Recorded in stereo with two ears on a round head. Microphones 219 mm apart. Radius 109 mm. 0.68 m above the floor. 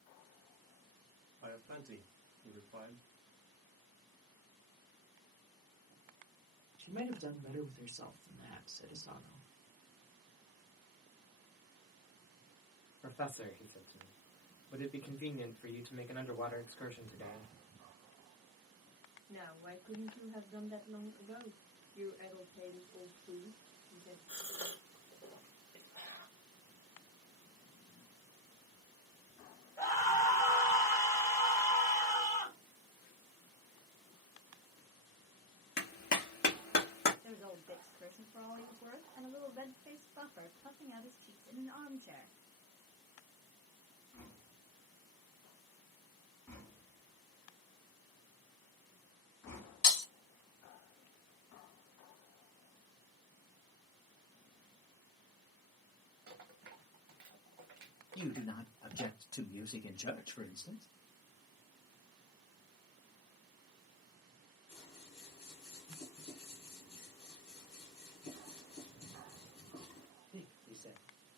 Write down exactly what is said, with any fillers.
"I have plenty," he replied. "She might have done better with herself than that," said Asano. "Professor," he said to me, "would it be convenient for you to make an underwater excursion today?" "Now, why couldn't you have done that long ago? You addle-pated old fool," he said. There was old Dick's curtain for all he was worth, and a little red-faced buffer puffing out his cheeks in an armchair. You do not object to music in church, for instance? "Dick," he said,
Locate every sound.
1.4 s a man speaking: 40° right (ahead or behind), 1.3 m
6.8 s a man speaking: 30° right (ahead or behind), 1.1 m
13.0 s a man speaking: 10° left (ahead or behind), 1.1 m
19.3 s a woman speaking: 5° right (ahead or behind), 1.5 m
24.3 s a gasp: 10° left (ahead or behind), 1.3 m
29.8 s a scream: 15° left (ahead or behind), 1.3 m
35.8 s a clap: 40° left (ahead or behind), 0.9 m
37.2 s a woman speaking: 10° right (ahead or behind), 0.6 m
44.1 s knocking: 15° left (ahead or behind), 1.4 m
49.8 s breaking glass: 65° left (ahead or behind), 1.1 m
56.3 s a rattle: 40° right (ahead or behind), 0.9 m
58.1 s a man speaking: 15° left (ahead or behind), 0.6 m
64.7 s scissors: 25° left (ahead or behind), 1.1 m
70.3 s a man speaking: 20° right (ahead or behind), 0.9 m